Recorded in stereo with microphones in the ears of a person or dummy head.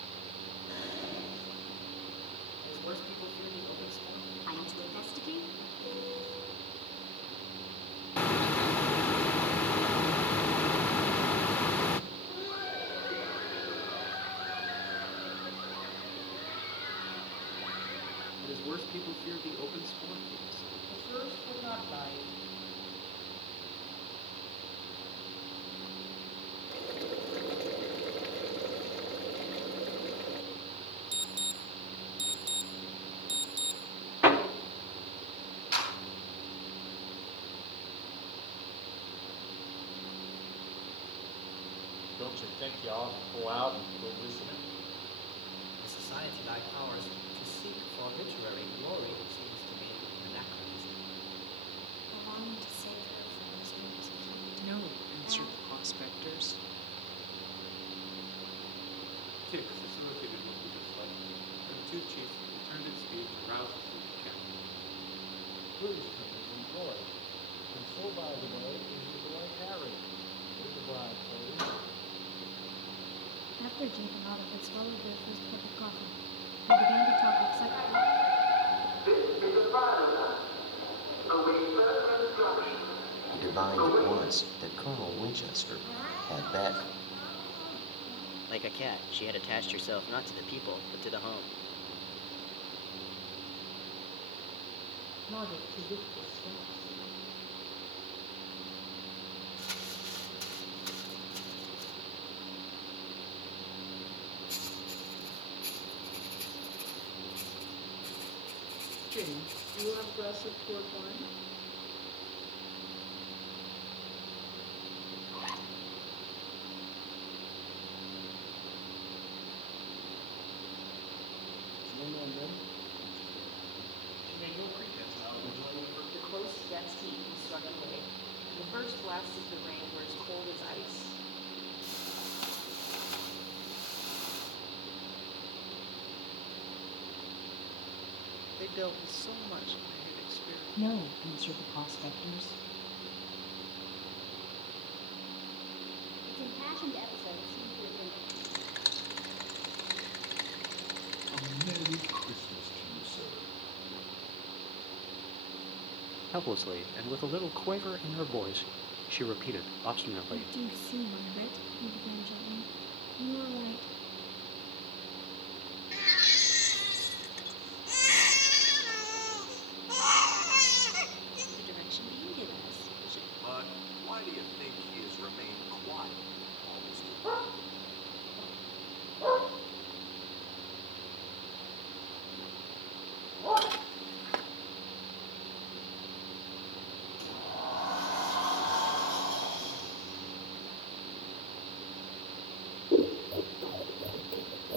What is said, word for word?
Does worse people fear the open score? I am to investigate. Does worse people fear the open score? The first would not lie. Don't you think you ought to go out and go listening? The society like ours, to seek for literary glory seems to me an anachronism. Belonging to save her from his wounds. No, answered the prospectors. Tick facilitated what we just like, and the two chiefs returned at speed to rouse us into camp. Bruce was employed, and so, by the way, is your boy Harry, with the bride for you. After Jacob out had swallowed their first cup of coffee, they began to talk excitedly. This is a fire awaiting further instructions. He divined at once that Colonel Winchester had that. Like a cat, she had attached herself not to the people, but to the home. Margaret, she looked for steps. Jane, do you have a glass of port wine? Jane and then? She made no pretense now of enjoying her. The close dense heat he struck away. The first blasts of the rain were as cold as ice. They dealt with so much I had experienced. No, answered the prospectors. Its impassioned episodes seem to have been. A Merry Christmas to you, sir. Helplessly, and with a little quaver in her voice, she repeated obstinately. I do see, Margaret, he began gently. You are right.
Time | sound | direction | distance
0.7 | whispering | 15° right (ahead or behind) | 0.8 m
2.6 | a man speaking | 70° right (ahead or behind) | 6.5 m
4.5 | a woman speaking | 60° right (ahead or behind) | 9.5 m
5.8 | a piano | 80° right | 3 m
8.2 | a hiss | 10° left (ahead or behind) | 0.9 m
12.1 | laughter | 15° left (ahead or behind) | 4.5 m
18.4 | a man speaking | 5° right (ahead or behind) | 2.0 m
20.9 | a woman speaking | 30° right (ahead or behind) | 7 m
26.7 | boiling | 70° right (ahead or behind) | 3 m
31.1 | an alarm | 25° right (ahead or behind) | 2.5 m
34.2 | hammering | 10° right (ahead or behind) | 1.9 m
35.7 | a clap | 55° right (ahead or behind) | 8.5 m
42.2 | a man speaking | 15° right (ahead or behind) | 6.5 m
45.8 | a man speaking | 35° right (ahead or behind) | 5.5 m
52.1 | a woman speaking | 70° right (ahead or behind) | 3.5 m
54.6 | a woman speaking | 60° right (ahead or behind) | 0.8 m
59.4 | a man speaking | 65° right (ahead or behind) | 2.5 m
65.8 | a man speaking | 10° left (ahead or behind) | 2 m
71.6 | a door slam | 65° right (ahead or behind) | 7.5 m
73.6 | a woman speaking | 65° right (ahead or behind) | 1.3 m
76.7 | a fire alarm | 70° right (ahead or behind) | 3 m
83.3 | a man speaking | 25° right (ahead or behind) | 3 m
85.8 | crying | 65° right (ahead or behind) | 2.5 m
88.5 | a man speaking | 45° left (ahead or behind) | 0.5 m
95.3 | a woman speaking | 10° right (ahead or behind) | 6 m
99.6 | crumpling | 70° right (ahead or behind) | 4 m
104.5 | writing | 25° right (ahead or behind) | 6 m
109.1 | a woman speaking | 15° right (ahead or behind) | 3.5 m
115.3 | a zipper | 15° right (ahead or behind) | 2.5 m
121.8 | a man speaking | 40° right (ahead or behind) | 1.5 m
124.2 | a man speaking | 20° right (ahead or behind) | 5.5 m
126.1 | a woman speaking | 5° right (ahead or behind) | 3 m
131.8 | a whoosh | 80° right | 5.5 m
138.6 | a woman speaking | 45° right (ahead or behind) | 1.3 m
140.8 | a woman speaking | 35° left (ahead or behind) | 1.1 m
146.3 | a woman speaking | 40° right (ahead or behind) | 1.7 m
148.3 | a finger snap | 10° right (ahead or behind) | 6 m
151.3 | a man speaking | 35° right (ahead or behind) | 2 m
156.3 | a man speaking | 10° right (ahead or behind) | 0.6 m
160.3 | a woman speaking | 45° right (ahead or behind) | 2 m
165.9 | a baby crying | 15° right (ahead or behind) | 2 m
171.6 | a woman speaking | 45° right (ahead or behind) | 3 m
173.4 | a man speaking | 10° right (ahead or behind) | 3.5 m
177.2 | a dog barking | 15° right (ahead or behind) | 8.5 m
183.6 | dishes clattering | 50° right (ahead or behind) | 0.6 m
187.2 | a sliding door | 80° right | 9.5 m
192.9 | scissors | 15° right (ahead or behind) | 0.9 m